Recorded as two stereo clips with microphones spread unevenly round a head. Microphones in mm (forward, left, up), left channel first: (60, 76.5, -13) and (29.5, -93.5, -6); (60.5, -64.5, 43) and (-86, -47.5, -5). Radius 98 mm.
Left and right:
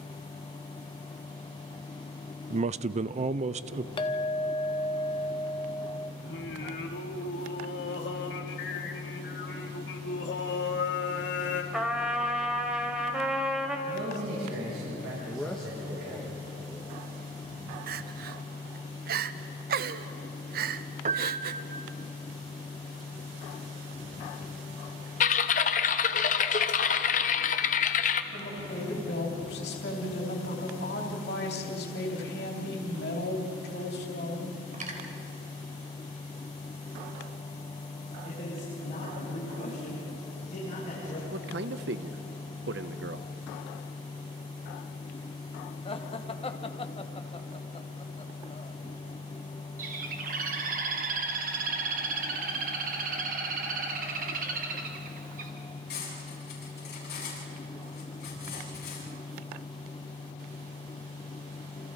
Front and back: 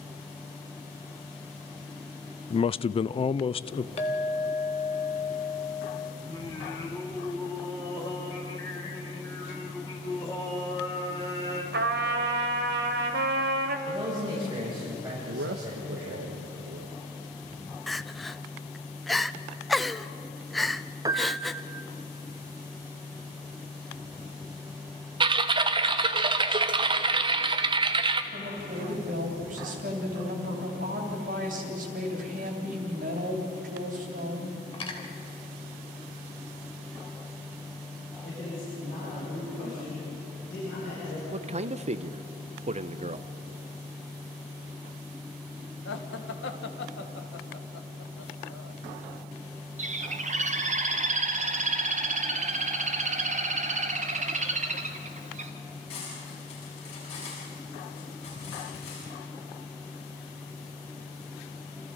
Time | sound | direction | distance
2.5 | a man speaking | 65° right | 0.5 m
4.0 | a clink | 25° left | 1.2 m
6.2 | singing | 65° left | 2 m
11.7 | a trumpet | 175° left | 1.8 m
13.9 | a man speaking | 120° right | 6.5 m
15.3 | a man speaking | 165° left | 1.2 m
17.9 | crying | 115° right | 0.6 m
21.1 | a piano | 110° right | 0.6 m
25.2 | typing on a keyboard | 125° left | 0.7 m
28.3 | a woman speaking | 125° left | 3 m
34.7 | cutlery clinking | 55° right | 3.5 m
38.2 | a man speaking | 30° left | 9 m
41.3 | a man speaking | 140° right | 0.8 m
45.9 | laughter | 25° left | 1.7 m
49.8 | a bird | 155° right | 1.6 m
55.9 | cutlery clinking | 50° left | 8 m